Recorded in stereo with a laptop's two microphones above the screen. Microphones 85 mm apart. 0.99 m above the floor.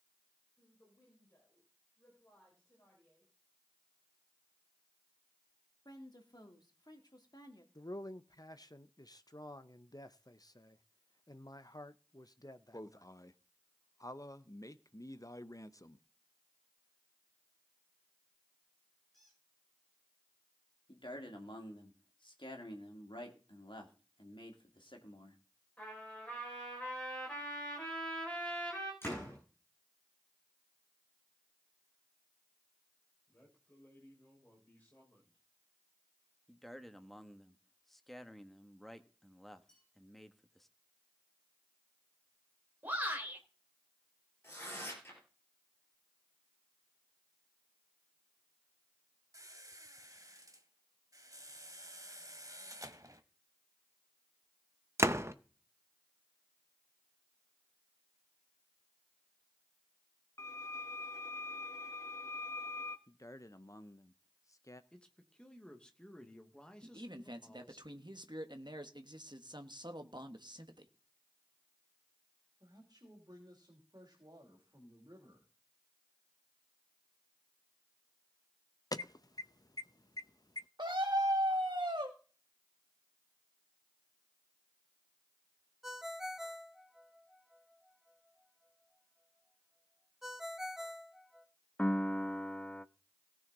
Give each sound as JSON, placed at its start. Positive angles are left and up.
{"t": 0.6, "sound": "a woman speaking", "side_deg": 30, "distance_m": 4.0}
{"t": 5.8, "sound": "a woman speaking", "side_deg": 55, "distance_m": 2.5}
{"t": 7.8, "sound": "a man speaking", "side_deg": 50, "distance_m": 0.8}
{"t": 12.7, "sound": "a man speaking", "side_deg": 45, "distance_m": 0.8}
{"t": 19.1, "sound": "a squeak", "side_deg": 0, "distance_m": 5.0}
{"t": 20.9, "sound": "a man speaking", "side_deg": 75, "distance_m": 2.5}
{"t": 25.8, "sound": "a trumpet", "side_deg": 15, "distance_m": 5.0}
{"t": 29.0, "sound": "a door slam", "side_deg": 25, "distance_m": 7.0}
{"t": 33.3, "sound": "a man speaking", "side_deg": 20, "distance_m": 5.0}
{"t": 36.5, "sound": "a man speaking", "side_deg": 5, "distance_m": 1.4}
{"t": 39.7, "sound": "a bell", "side_deg": 10, "distance_m": 7.0}
{"t": 42.8, "sound": "a shout", "side_deg": -25, "distance_m": 3.5}
{"t": 44.4, "sound": "tearing paper", "side_deg": 25, "distance_m": 3.5}
{"t": 49.3, "sound": "a squeak", "side_deg": -45, "distance_m": 1.2}
{"t": 55.0, "sound": "a door slam", "side_deg": -35, "distance_m": 0.6}
{"t": 60.4, "sound": "a violin", "side_deg": 40, "distance_m": 1.7}
{"t": 63.1, "sound": "a man speaking", "side_deg": 40, "distance_m": 0.7}
{"t": 64.9, "sound": "a man speaking", "side_deg": 10, "distance_m": 1.4}
{"t": 66.8, "sound": "a man speaking", "side_deg": -65, "distance_m": 1.3}
{"t": 72.6, "sound": "a man speaking", "side_deg": -50, "distance_m": 3.5}
{"t": 78.9, "sound": "an alarm", "side_deg": 50, "distance_m": 0.5}
{"t": 80.8, "sound": "a scream", "side_deg": -65, "distance_m": 1.4}
{"t": 85.8, "sound": "a ringtone", "side_deg": -5, "distance_m": 0.7}
{"t": 91.8, "sound": "a piano", "side_deg": 15, "distance_m": 0.7}